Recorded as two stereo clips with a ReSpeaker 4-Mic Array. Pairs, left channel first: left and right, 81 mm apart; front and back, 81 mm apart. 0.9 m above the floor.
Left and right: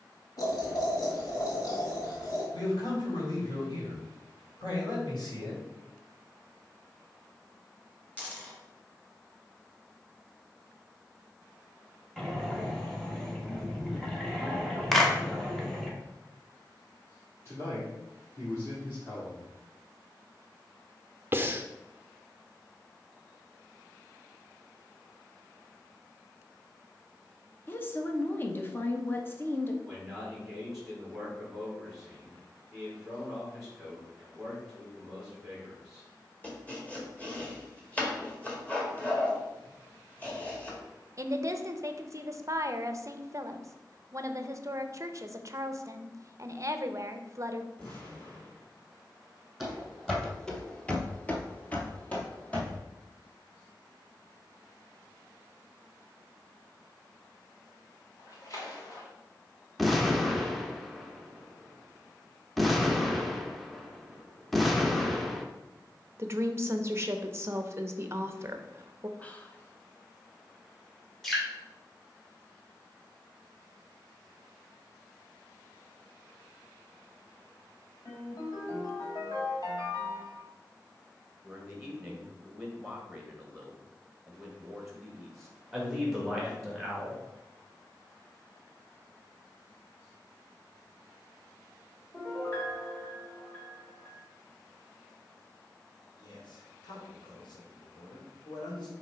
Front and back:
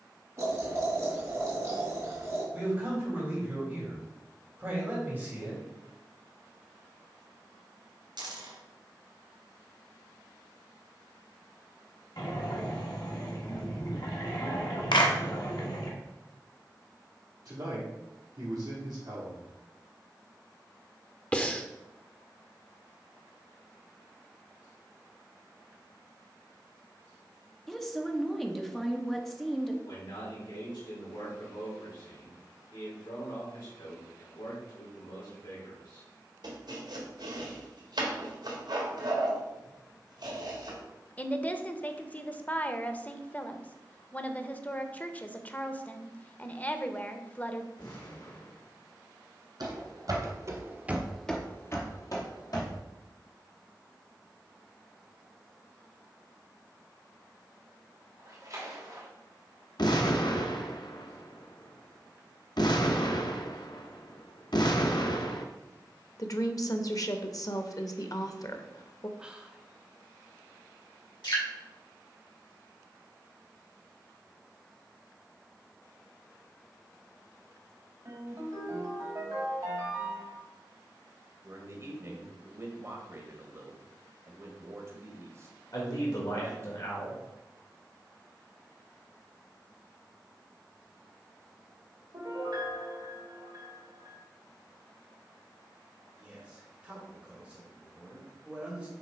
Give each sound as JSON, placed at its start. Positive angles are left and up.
{"t": 0.4, "sound": "boiling", "azimuth_deg": 125, "distance_m": 2.5}
{"t": 2.5, "sound": "a man speaking", "azimuth_deg": 110, "distance_m": 3.0}
{"t": 8.2, "sound": "a dropped coin", "azimuth_deg": 160, "distance_m": 2.5}
{"t": 12.2, "sound": "breathing", "azimuth_deg": 10, "distance_m": 1.3}
{"t": 14.9, "sound": "a clap", "azimuth_deg": 5, "distance_m": 1.0}
{"t": 17.4, "sound": "a man speaking", "azimuth_deg": 145, "distance_m": 1.7}
{"t": 21.3, "sound": "breathing", "azimuth_deg": -60, "distance_m": 0.5}
{"t": 27.7, "sound": "a woman speaking", "azimuth_deg": 80, "distance_m": 0.8}
{"t": 29.8, "sound": "a man speaking", "azimuth_deg": 0, "distance_m": 2.5}
{"t": 36.4, "sound": "chopping", "azimuth_deg": 160, "distance_m": 1.6}
{"t": 41.2, "sound": "a woman speaking", "azimuth_deg": -65, "distance_m": 0.5}
{"t": 47.8, "sound": "an explosion", "azimuth_deg": 20, "distance_m": 3.0}
{"t": 49.6, "sound": "running footsteps", "azimuth_deg": 180, "distance_m": 1.9}
{"t": 58.2, "sound": "a splash", "azimuth_deg": 135, "distance_m": 1.9}
{"t": 59.8, "sound": "an explosion", "azimuth_deg": 0, "distance_m": 0.8}
{"t": 66.2, "sound": "a woman speaking", "azimuth_deg": -35, "distance_m": 0.7}
{"t": 69.2, "sound": "whispering", "azimuth_deg": 120, "distance_m": 0.7}
{"t": 71.2, "sound": "dripping", "azimuth_deg": 5, "distance_m": 2.0}
{"t": 78.0, "sound": "a ringtone", "azimuth_deg": 130, "distance_m": 3.0}
{"t": 81.4, "sound": "a man speaking", "azimuth_deg": -175, "distance_m": 1.1}
{"t": 85.7, "sound": "a man speaking", "azimuth_deg": -5, "distance_m": 1.6}
{"t": 92.1, "sound": "a piano", "azimuth_deg": 150, "distance_m": 2.5}
{"t": 96.2, "sound": "a man speaking", "azimuth_deg": 100, "distance_m": 2.5}